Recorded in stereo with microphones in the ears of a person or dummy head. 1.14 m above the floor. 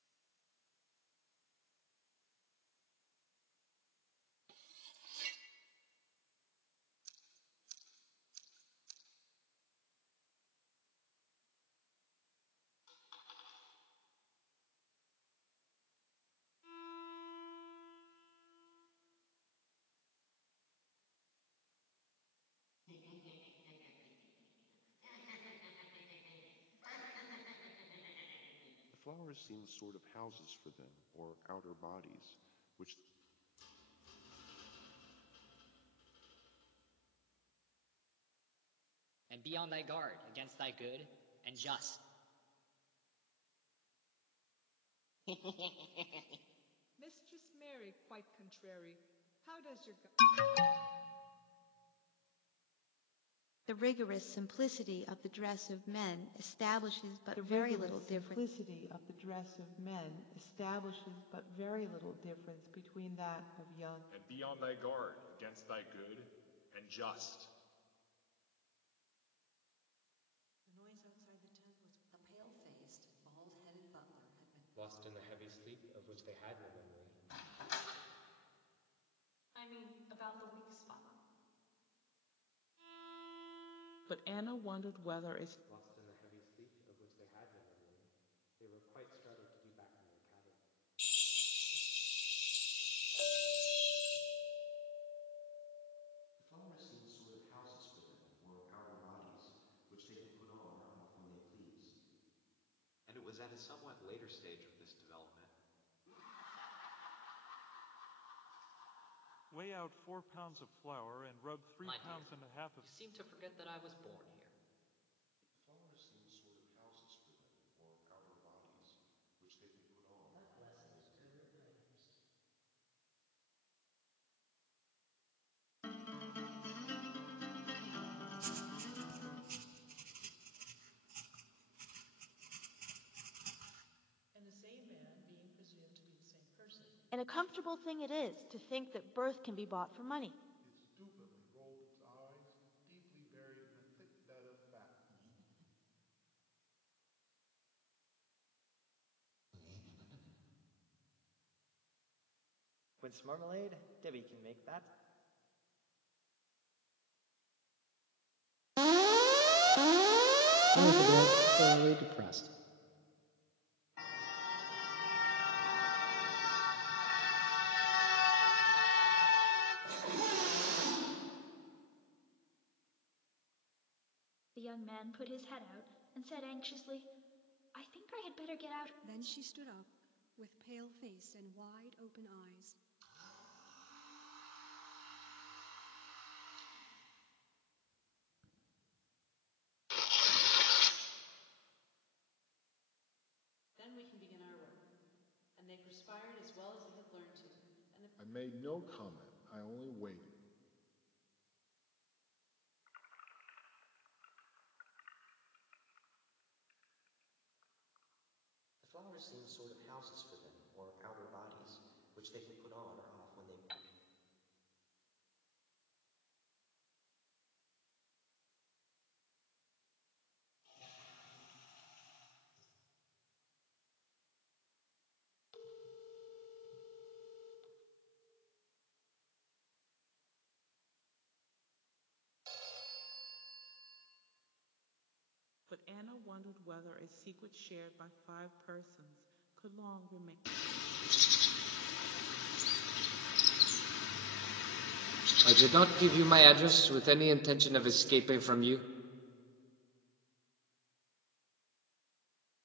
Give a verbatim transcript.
The flowers seem sort of houses for them, or outer bodies, which And be on thy guard against thy good and just. Mistress Mary, quite contrary. How does your... The rigorous simplicity of the dress of men establishes but the very little difference. The simplicity of the dress of men establishes but very little difference between that of young. And be on thy guard against thy good and just. The noise outside the tent was a pale-faced, bald-headed butler had been lost in the heavy sleep of which they had no memory. I mean, about the weak spot. But Anna wondered whether it's lost in the heavy sleep of which they had no memory. They were quite startled to be back in their cabin. The flowers seem sort of houses for them, or outer bodies, which they can put on or off when they please. And it was at a somewhat later stage of this development. Weigh out four pounds of flour and rub three My pounds dear, and a half of... You seem to forget that I was born here. The flowers seem sort of houses for them, or outer bodies, which they can put on. What blessings to their items. And the same man being presumed to be the same person. And a comfortable thing it is to think that birth can be bought for money. It stupidly rolled its eyes, deeply buried in a thick bed of fat. Quince marmalade, Debbie can make that. Very depressed. The young man put his head out and said anxiously, I think I had better get out. Then she stood up, with pale face and wide open eyes. Then we can begin our work. And they perspired as well as they had learned to. And the... I made no comment. I only waited. The flowers seem sort of houses for them, or outer bodies, which they can put on or off when they... But Anna wondered whether a secret shared by five persons could long remain. I did not give you my address with any intention of escaping from you.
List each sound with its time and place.
4.5 s cutlery clinking: 45° right (ahead or behind), 1.0 m
7.0 s scissors: 75° right (ahead or behind), 2 m
12.9 s a dropped coin: 85° left, 6.5 m
16.6 s a violin: 55° left (ahead or behind), 2.5 m
22.9 s laughter: 80° left, 8 m
28.9 s a man speaking: 45° left (ahead or behind), 0.6 m
33.1 s a rattle: 75° left (ahead or behind), 4.5 m
39.3 s a man speaking: 45° right (ahead or behind), 0.8 m
45.3 s laughter: 30° left (ahead or behind), 0.9 m
47.0 s a woman speaking: centre (ahead or behind), 0.8 m
50.2 s an alarm: 60° left (ahead or behind), 0.8 m
53.7 s a woman speaking: 60° left (ahead or behind), 0.7 m
57.4 s a woman speaking: 35° left (ahead or behind), 1.1 m
64.1 s a man speaking: 80° left, 1.7 m
70.7 s a woman speaking: 70° right (ahead or behind), 3.5 m
72.1 s a woman speaking: 70° right (ahead or behind), 2.5 m
74.8 s a man speaking: 40° right (ahead or behind), 3 m
77.3 s a dog barking: 70° left (ahead or behind), 3 m
79.5 s a woman speaking: 60° left (ahead or behind), 5.5 m
82.8 s a violin: 75° right (ahead or behind), 8.5 m
84.1 s a woman speaking: 20° left (ahead or behind), 0.7 m
85.7 s a man speaking: 50° left (ahead or behind), 2.5 m
91.0 s a drill: 40° left (ahead or behind), 5 m
93.2 s a clink: 45° left (ahead or behind), 3.5 m
96.4 s a man speaking: 55° left (ahead or behind), 9 m
103.1 s a man speaking: 20° left (ahead or behind), 3.5 m
106.1 s laughter: 65° left (ahead or behind), 4 m
109.5 s a man speaking: 15° left (ahead or behind), 0.5 m
111.8 s a man speaking: 5° right (ahead or behind), 3.5 m
115.5 s a man speaking: 40° right (ahead or behind), 7 m
120.3 s a man speaking: 60° right (ahead or behind), 5.5 m
125.8 s a guitar: 15° left (ahead or behind), 3 m
128.4 s writing: 45° right (ahead or behind), 0.9 m
134.3 s a woman speaking: 55° right (ahead or behind), 5 m
137.1 s a woman speaking: 5° left (ahead or behind), 0.6 m
140.6 s a man speaking: 15° right (ahead or behind), 6 m
145.1 s breathing: 75° right (ahead or behind), 4 m
149.5 s breathing: 25° right (ahead or behind), 4.5 m
153.0 s a man speaking: 40° right (ahead or behind), 0.9 m
158.8 s an alarm: 20° right (ahead or behind), 1.1 m
160.8 s a man speaking: 55° right (ahead or behind), 0.5 m
164.0 s a car horn: 70° left (ahead or behind), 3 m
169.8 s a scream: 50° right (ahead or behind), 1.9 m
174.6 s a woman speaking: 5° left (ahead or behind), 1.8 m
179.0 s a woman speaking: 45° right (ahead or behind), 0.6 m
183.0 s a blender: 85° right, 6 m
189.9 s tearing paper: 55° left (ahead or behind), 1.2 m
193.8 s a woman speaking: 35° left (ahead or behind), 5 m
198.2 s a man speaking: centre (ahead or behind), 1.1 m
202.9 s keys jangling: 55° left (ahead or behind), 2.5 m
208.8 s a man speaking: 25° right (ahead or behind), 5 m
213.7 s a piano: 5° right (ahead or behind), 1.3 m
220.7 s a toilet flushing: 50° left (ahead or behind), 6.5 m
225.5 s a phone ringing: 40° left (ahead or behind), 3.5 m
232.5 s a phone ringing: 25° right (ahead or behind), 4 m
235.7 s a woman speaking: 55° right (ahead or behind), 0.9 m
240.4 s a bird: 70° left (ahead or behind), 1.5 m
245.4 s a man speaking: 25° right (ahead or behind), 0.9 m